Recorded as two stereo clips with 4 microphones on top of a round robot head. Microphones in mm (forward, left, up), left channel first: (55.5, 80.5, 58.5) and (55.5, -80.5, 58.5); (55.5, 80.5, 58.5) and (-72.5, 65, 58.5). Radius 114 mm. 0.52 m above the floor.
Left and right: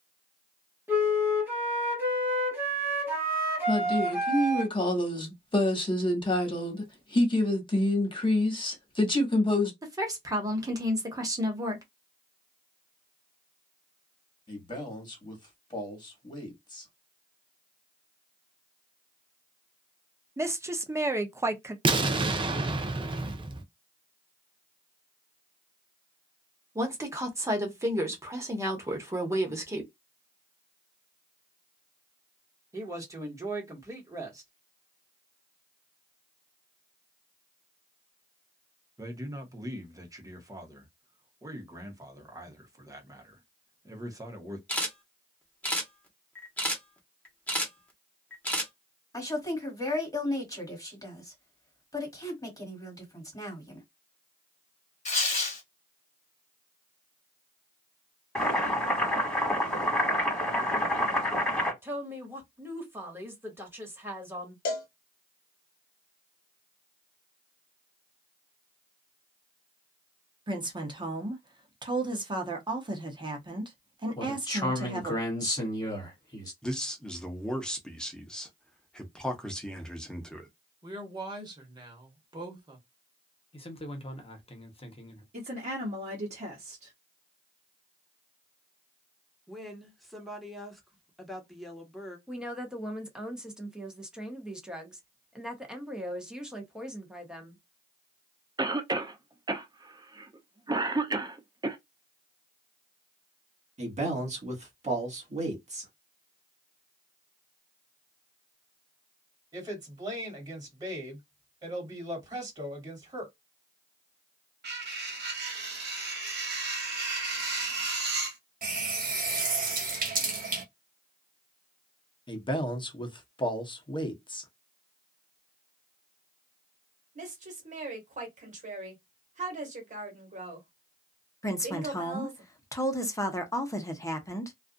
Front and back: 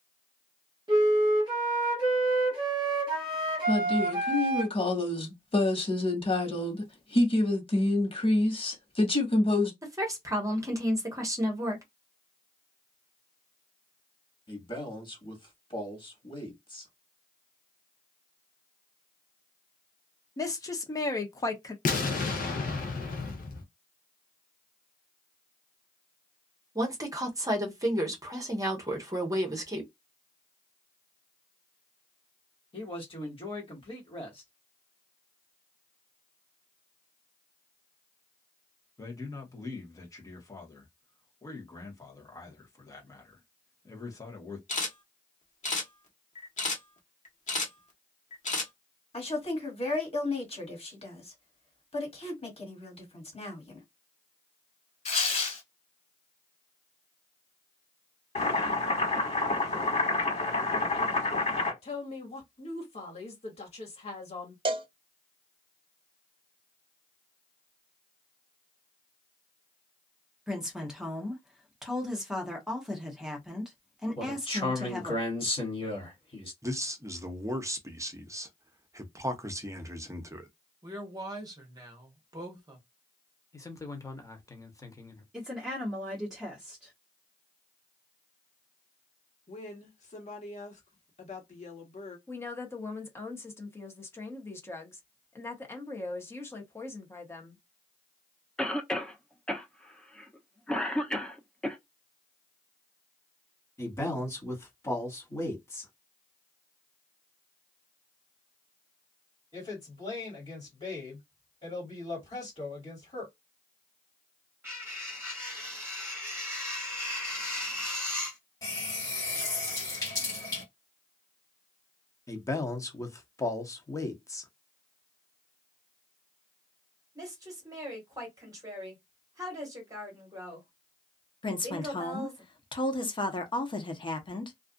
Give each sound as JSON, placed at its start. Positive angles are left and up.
{"t": 0.9, "sound": "a flute", "azimuth_deg": -160, "distance_m": 1.2}
{"t": 3.7, "sound": "a woman speaking", "azimuth_deg": 35, "distance_m": 1.5}
{"t": 9.8, "sound": "a woman speaking", "azimuth_deg": -135, "distance_m": 0.9}
{"t": 14.5, "sound": "a man speaking", "azimuth_deg": 40, "distance_m": 1.6}
{"t": 20.4, "sound": "a woman speaking", "azimuth_deg": -30, "distance_m": 0.7}
{"t": 21.9, "sound": "an explosion", "azimuth_deg": -30, "distance_m": 0.5}
{"t": 26.8, "sound": "a woman speaking", "azimuth_deg": -145, "distance_m": 0.9}
{"t": 32.7, "sound": "a man speaking", "azimuth_deg": -25, "distance_m": 1.5}
{"t": 39.0, "sound": "a man speaking", "azimuth_deg": -35, "distance_m": 1.0}
{"t": 44.7, "sound": "a camera shutter", "azimuth_deg": 10, "distance_m": 1.2}
{"t": 49.1, "sound": "a woman speaking", "azimuth_deg": 25, "distance_m": 1.9}
{"t": 55.0, "sound": "tearing paper", "azimuth_deg": 40, "distance_m": 1.1}
{"t": 58.4, "sound": "boiling", "azimuth_deg": 10, "distance_m": 1.8}
{"t": 61.8, "sound": "a woman speaking", "azimuth_deg": -15, "distance_m": 1.6}
{"t": 64.7, "sound": "a cowbell", "azimuth_deg": 135, "distance_m": 0.5}
{"t": 70.5, "sound": "a woman speaking", "azimuth_deg": -90, "distance_m": 0.9}
{"t": 74.2, "sound": "a man speaking", "azimuth_deg": 30, "distance_m": 1.9}
{"t": 76.6, "sound": "a man speaking", "azimuth_deg": 165, "distance_m": 0.7}
{"t": 80.8, "sound": "a woman speaking", "azimuth_deg": -135, "distance_m": 1.0}
{"t": 83.5, "sound": "a man speaking", "azimuth_deg": 60, "distance_m": 1.1}
{"t": 85.3, "sound": "a woman speaking", "azimuth_deg": -85, "distance_m": 1.1}
{"t": 89.5, "sound": "a woman speaking", "azimuth_deg": 0, "distance_m": 1.3}
{"t": 92.3, "sound": "a woman speaking", "azimuth_deg": -10, "distance_m": 1.0}
{"t": 98.6, "sound": "a cough", "azimuth_deg": -70, "distance_m": 0.7}
{"t": 103.8, "sound": "a man speaking", "azimuth_deg": -55, "distance_m": 1.7}
{"t": 109.5, "sound": "a woman speaking", "azimuth_deg": -35, "distance_m": 1.9}
{"t": 114.6, "sound": "cutlery clinking", "azimuth_deg": -100, "distance_m": 1.1}
{"t": 118.6, "sound": "a running tap", "azimuth_deg": -60, "distance_m": 1.3}
{"t": 122.3, "sound": "a man speaking", "azimuth_deg": 55, "distance_m": 0.9}
{"t": 127.2, "sound": "a woman speaking", "azimuth_deg": -115, "distance_m": 1.2}
{"t": 131.4, "sound": "a woman speaking", "azimuth_deg": 30, "distance_m": 0.9}